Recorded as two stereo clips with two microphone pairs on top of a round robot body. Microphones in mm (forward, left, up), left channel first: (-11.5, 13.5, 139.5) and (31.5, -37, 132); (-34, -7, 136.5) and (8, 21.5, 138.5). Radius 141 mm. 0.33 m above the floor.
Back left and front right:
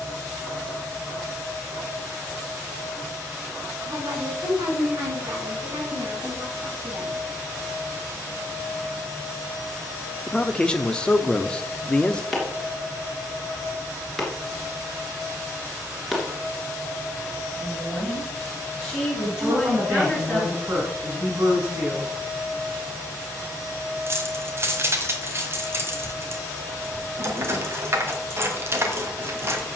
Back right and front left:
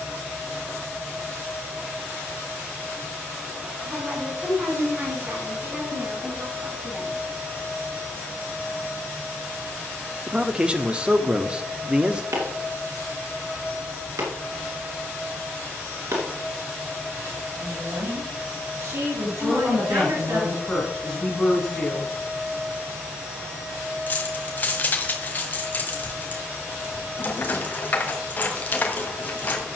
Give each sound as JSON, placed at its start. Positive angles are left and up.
{"t": 3.8, "sound": "a woman speaking", "azimuth_deg": -30, "distance_m": 5.0}
{"t": 10.3, "sound": "a man speaking", "azimuth_deg": 65, "distance_m": 1.1}
{"t": 12.3, "sound": "chopping", "azimuth_deg": 45, "distance_m": 2.5}
{"t": 17.6, "sound": "a woman speaking", "azimuth_deg": 35, "distance_m": 6.0}
{"t": 19.4, "sound": "a woman speaking", "azimuth_deg": -55, "distance_m": 4.0}
{"t": 24.1, "sound": "keys jangling", "azimuth_deg": -95, "distance_m": 1.7}